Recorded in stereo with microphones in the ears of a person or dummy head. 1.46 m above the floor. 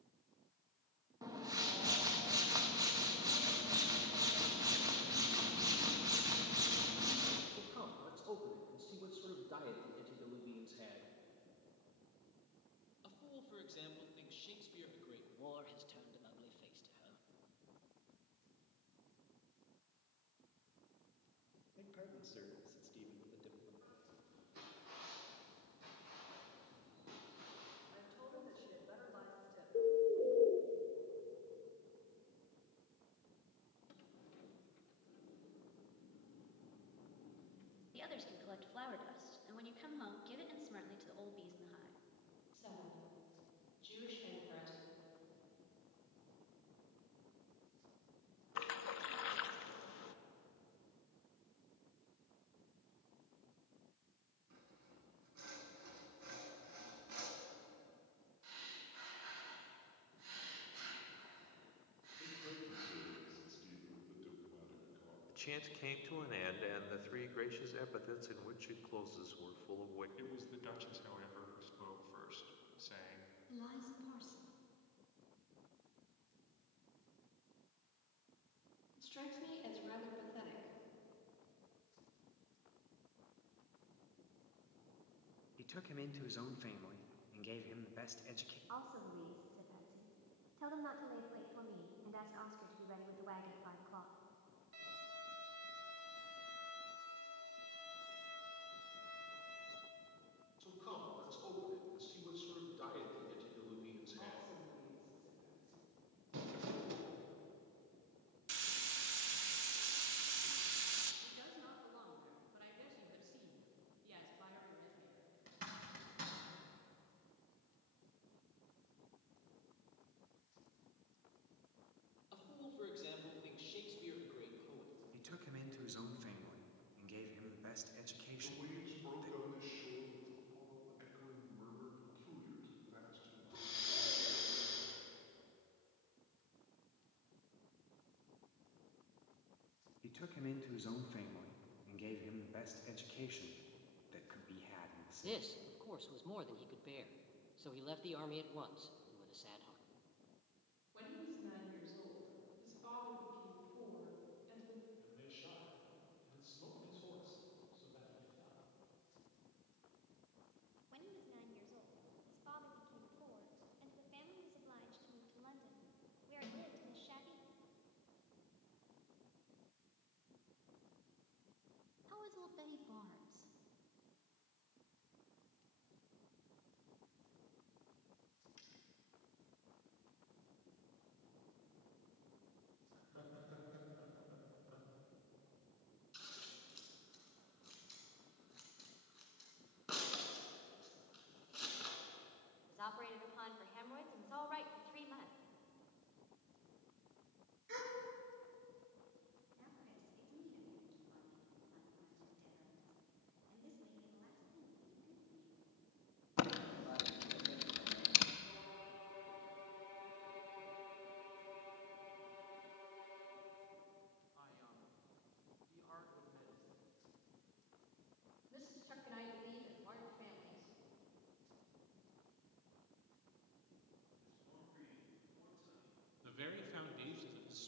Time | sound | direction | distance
1.2 | a whoosh | 15° right (ahead or behind) | 0.8 m
7.5 | a man speaking | 20° right (ahead or behind) | 0.8 m
13.0 | a man speaking | 25° left (ahead or behind) | 1.4 m
15.3 | a man speaking | 40° left (ahead or behind) | 0.8 m
21.8 | a man speaking | 30° left (ahead or behind) | 1.6 m
23.8 | footsteps | 55° right (ahead or behind) | 2.5 m
27.9 | a woman speaking | 25° right (ahead or behind) | 2.5 m
29.7 | a bird | 35° left (ahead or behind) | 0.8 m
33.9 | a sliding door | 50° left (ahead or behind) | 0.8 m
37.9 | a woman speaking | 5° right (ahead or behind) | 1.5 m
42.5 | a woman speaking | 30° left (ahead or behind) | 3 m
48.5 | a splash | 60° left (ahead or behind) | 0.7 m
54.5 | sawing | 45° right (ahead or behind) | 0.9 m
58.4 | breathing | 75° right (ahead or behind) | 1.3 m
62.2 | a man speaking | 5° left (ahead or behind) | 4 m
65.3 | a man speaking | 50° left (ahead or behind) | 0.8 m
70.2 | a man speaking | 65° left (ahead or behind) | 1.5 m
73.5 | a woman speaking | 45° left (ahead or behind) | 2.5 m
79.0 | a woman speaking | 25° left (ahead or behind) | 3 m
85.6 | a man speaking | 10° left (ahead or behind) | 0.8 m
88.7 | a woman speaking | 70° right (ahead or behind) | 0.7 m
94.7 | a violin | 70° right (ahead or behind) | 3 m
100.6 | a man speaking | centre (ahead or behind) | 4.5 m
104.2 | a woman speaking | 15° right (ahead or behind) | 2.5 m
106.3 | crumpling | 65° right (ahead or behind) | 1.2 m
108.5 | frying | 55° right (ahead or behind) | 0.6 m
111.2 | a woman speaking | 80° right | 1.2 m
115.5 | a zipper | 40° right (ahead or behind) | 1.5 m
122.3 | a man speaking | 25° left (ahead or behind) | 3 m
125.1 | a man speaking | 70° right (ahead or behind) | 1.0 m
128.4 | a man speaking | 20° right (ahead or behind) | 3.5 m
133.5 | breathing | 20° left (ahead or behind) | 2 m
140.0 | a man speaking | 30° left (ahead or behind) | 0.7 m
145.2 | a man speaking | 5° right (ahead or behind) | 0.6 m
150.9 | a woman speaking | 65° right (ahead or behind) | 5 m
155.0 | a man speaking | 30° left (ahead or behind) | 3.5 m
160.9 | a woman speaking | 30° right (ahead or behind) | 0.9 m
166.4 | a snare drum | 35° left (ahead or behind) | 2.5 m
172.1 | a woman speaking | 15° right (ahead or behind) | 0.7 m
178.6 | a dropped coin | 10° left (ahead or behind) | 1.2 m
182.9 | laughter | 70° right (ahead or behind) | 2.5 m
186.1 | scissors | centre (ahead or behind) | 2 m
192.7 | a woman speaking | 10° left (ahead or behind) | 1.2 m
197.7 | a gasp | 60° right (ahead or behind) | 1.9 m
199.6 | a woman speaking | 50° right (ahead or behind) | 3 m
206.4 | typing on a keyboard | 75° left (ahead or behind) | 0.6 m
208.4 | a violin | 20° left (ahead or behind) | 4 m
214.3 | a man speaking | 65° right (ahead or behind) | 1.5 m
218.5 | a woman speaking | 10° right (ahead or behind) | 2 m
224.2 | a man speaking | 85° right | 5 m
226.2 | a man speaking | 75° right (ahead or behind) | 1.1 m